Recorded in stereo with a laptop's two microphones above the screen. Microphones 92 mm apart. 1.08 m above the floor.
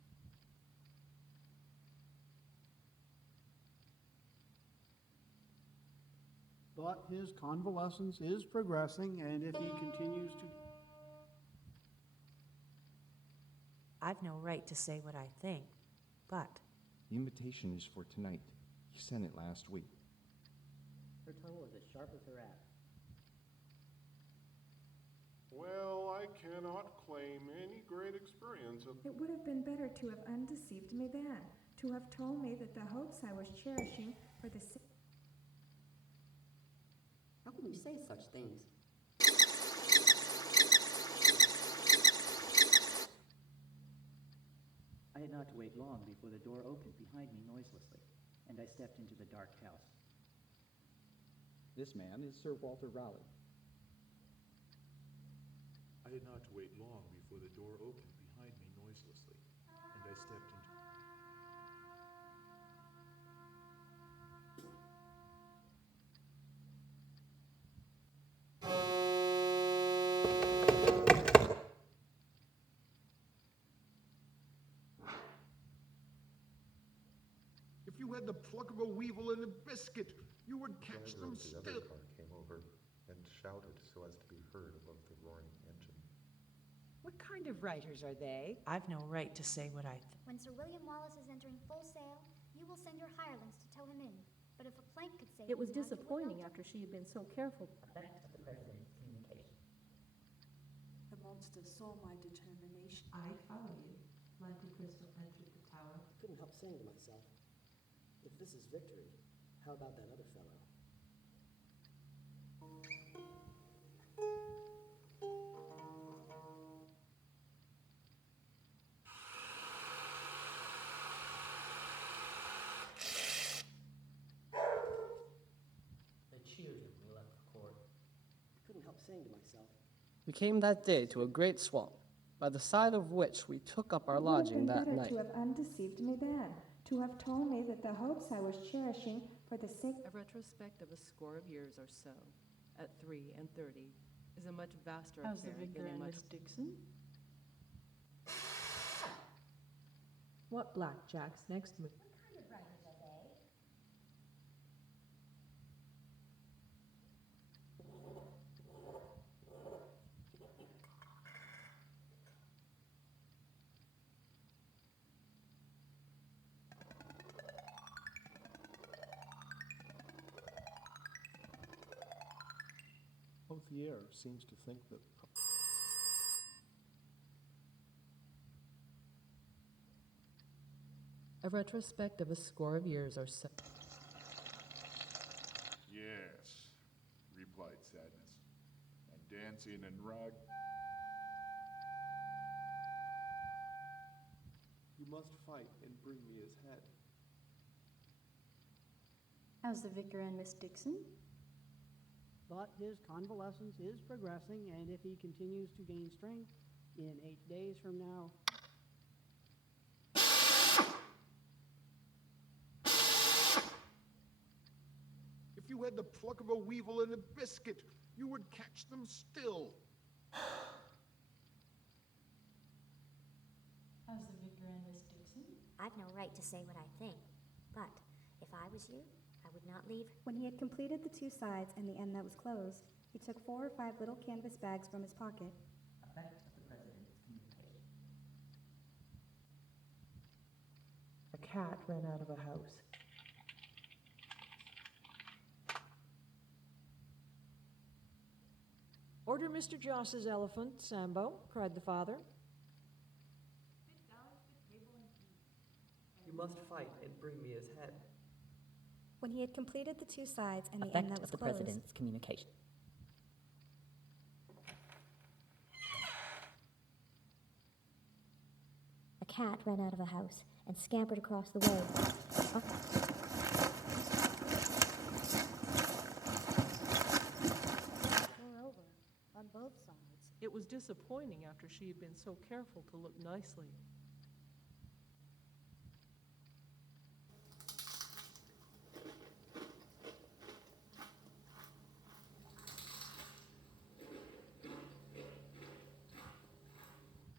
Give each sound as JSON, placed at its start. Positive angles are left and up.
{"t": 6.8, "sound": "a man speaking", "side_deg": 45, "distance_m": 1.2}
{"t": 9.5, "sound": "a piano", "side_deg": 60, "distance_m": 4.0}
{"t": 14.0, "sound": "a woman speaking", "side_deg": -30, "distance_m": 0.6}
{"t": 17.1, "sound": "a man speaking", "side_deg": 75, "distance_m": 0.5}
{"t": 21.3, "sound": "a man speaking", "side_deg": 25, "distance_m": 2.0}
{"t": 25.5, "sound": "a man speaking", "side_deg": -15, "distance_m": 3.0}
{"t": 29.0, "sound": "a woman speaking", "side_deg": 25, "distance_m": 2.0}
{"t": 33.8, "sound": "dishes clattering", "side_deg": -5, "distance_m": 2.5}
{"t": 37.5, "sound": "a man speaking", "side_deg": 55, "distance_m": 2.5}
{"t": 39.2, "sound": "an alarm", "side_deg": 40, "distance_m": 0.7}
{"t": 45.1, "sound": "a man speaking", "side_deg": -15, "distance_m": 1.9}
{"t": 51.8, "sound": "a man speaking", "side_deg": 85, "distance_m": 0.7}
{"t": 56.0, "sound": "a man speaking", "side_deg": -20, "distance_m": 3.0}
{"t": 59.7, "sound": "a trumpet", "side_deg": -45, "distance_m": 8.5}
{"t": 64.6, "sound": "a snare drum", "side_deg": 70, "distance_m": 6.0}
{"t": 68.6, "sound": "an alarm", "side_deg": -50, "distance_m": 1.9}
{"t": 70.2, "sound": "typing on a keyboard", "side_deg": 10, "distance_m": 3.0}
{"t": 75.0, "sound": "a whoosh", "side_deg": -35, "distance_m": 7.0}
{"t": 77.9, "sound": "a man speaking", "side_deg": 10, "distance_m": 1.4}
{"t": 80.8, "sound": "a man speaking", "side_deg": -10, "distance_m": 4.0}
{"t": 87.0, "sound": "a woman speaking", "side_deg": 15, "distance_m": 1.3}
{"t": 88.7, "sound": "a woman speaking", "side_deg": 5, "distance_m": 1.0}
{"t": 90.3, "sound": "a woman speaking", "side_deg": 30, "distance_m": 1.5}
{"t": 95.5, "sound": "a woman speaking", "side_deg": -20, "distance_m": 1.4}
{"t": 97.8, "sound": "a man speaking", "side_deg": -30, "distance_m": 6.5}
{"t": 101.1, "sound": "a woman speaking", "side_deg": 35, "distance_m": 2.0}
{"t": 103.1, "sound": "a woman speaking", "side_deg": 30, "distance_m": 8.5}
{"t": 106.1, "sound": "a man speaking", "side_deg": 70, "distance_m": 3.0}
{"t": 112.6, "sound": "a guitar", "side_deg": 25, "distance_m": 3.5}
{"t": 119.0, "sound": "a drill", "side_deg": -25, "distance_m": 6.5}
{"t": 123.0, "sound": "tearing paper", "side_deg": -5, "distance_m": 1.0}
{"t": 124.5, "sound": "a dog barking", "side_deg": 65, "distance_m": 8.5}
{"t": 126.3, "sound": "a man speaking", "side_deg": 65, "distance_m": 5.5}
{"t": 128.6, "sound": "a man speaking", "side_deg": -10, "distance_m": 3.5}
{"t": 130.3, "sound": "a man speaking", "side_deg": -50, "distance_m": 0.5}
{"t": 134.1, "sound": "a woman speaking", "side_deg": 85, "distance_m": 2.0}
{"t": 140.0, "sound": "a woman speaking", "side_deg": -5, "distance_m": 1.6}
{"t": 145.2, "sound": "a woman speaking", "side_deg": -15, "distance_m": 2.5}
{"t": 148.3, "sound": "a drill", "side_deg": 35, "distance_m": 6.0}
{"t": 150.5, "sound": "a woman speaking", "side_deg": -50, "distance_m": 1.1}
{"t": 152.0, "sound": "a woman speaking", "side_deg": 30, "distance_m": 6.5}
{"t": 157.8, "sound": "writing", "side_deg": 65, "distance_m": 4.5}
{"t": 160.8, "sound": "a clink", "side_deg": 35, "distance_m": 3.5}
{"t": 166.7, "sound": "a ringtone", "side_deg": 35, "distance_m": 3.0}
{"t": 173.5, "sound": "a man speaking", "side_deg": 75, "distance_m": 1.2}
{"t": 175.3, "sound": "a phone ringing", "side_deg": -25, "distance_m": 0.9}
{"t": 181.4, "sound": "a woman speaking", "side_deg": -60, "distance_m": 0.7}
{"t": 183.6, "sound": "frying", "side_deg": -30, "distance_m": 1.1}
{"t": 185.9, "sound": "a man speaking", "side_deg": 10, "distance_m": 2.5}
{"t": 190.5, "sound": "a flute", "side_deg": 40, "distance_m": 4.5}
{"t": 195.0, "sound": "a man speaking", "side_deg": 70, "distance_m": 2.5}
{"t": 199.6, "sound": "a woman speaking", "side_deg": -30, "distance_m": 2.0}
{"t": 202.5, "sound": "a man speaking", "side_deg": 10, "distance_m": 0.7}
{"t": 208.5, "sound": "tapping", "side_deg": 0, "distance_m": 1.3}
{"t": 210.2, "sound": "a drill", "side_deg": 70, "distance_m": 2.0}
{"t": 215.6, "sound": "a man speaking", "side_deg": -5, "distance_m": 1.2}
{"t": 220.3, "sound": "breathing", "side_deg": 0, "distance_m": 9.0}
{"t": 224.1, "sound": "a woman speaking", "side_deg": 80, "distance_m": 7.5}
{"t": 225.8, "sound": "a woman speaking", "side_deg": 30, "distance_m": 1.2}
{"t": 230.3, "sound": "a woman speaking", "side_deg": 35, "distance_m": 0.9}
{"t": 236.0, "sound": "a man speaking", "side_deg": 40, "distance_m": 6.5}
{"t": 241.3, "sound": "a woman speaking", "side_deg": 20, "distance_m": 1.0}
{"t": 242.9, "sound": "typing on a keyboard", "side_deg": 10, "distance_m": 0.6}
{"t": 249.3, "sound": "a woman speaking", "side_deg": -65, "distance_m": 0.8}
{"t": 253.9, "sound": "a woman speaking", "side_deg": 25, "distance_m": 9.5}
{"t": 256.2, "sound": "a man speaking", "side_deg": -25, "distance_m": 5.0}
{"t": 259.2, "sound": "a woman speaking", "side_deg": -65, "distance_m": 1.0}
{"t": 260.8, "sound": "a man speaking", "side_deg": -75, "distance_m": 0.9}
{"t": 264.5, "sound": "a squeak", "side_deg": -20, "distance_m": 0.7}
{"t": 269.2, "sound": "a woman speaking", "side_deg": 60, "distance_m": 0.8}
{"t": 271.6, "sound": "a rattle", "side_deg": -40, "distance_m": 0.8}
{"t": 278.4, "sound": "a woman speaking", "side_deg": 50, "distance_m": 1.5}
{"t": 280.4, "sound": "a woman speaking", "side_deg": -5, "distance_m": 1.2}
{"t": 287.3, "sound": "chewing", "side_deg": -45, "distance_m": 1.2}
{"t": 292.3, "sound": "chewing", "side_deg": 70, "distance_m": 8.0}